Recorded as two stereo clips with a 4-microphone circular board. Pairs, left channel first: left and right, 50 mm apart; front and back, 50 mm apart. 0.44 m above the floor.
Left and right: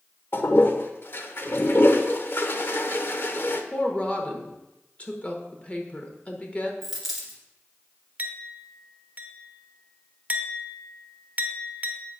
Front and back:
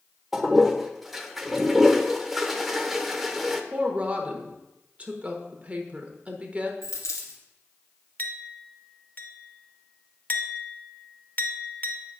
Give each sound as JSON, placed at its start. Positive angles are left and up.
{"t": 0.3, "sound": "a toilet flushing", "azimuth_deg": 95, "distance_m": 0.6}
{"t": 3.7, "sound": "a woman speaking", "azimuth_deg": 135, "distance_m": 1.0}
{"t": 6.8, "sound": "a dropped coin", "azimuth_deg": 0, "distance_m": 1.8}
{"t": 8.2, "sound": "a clink", "azimuth_deg": -40, "distance_m": 0.5}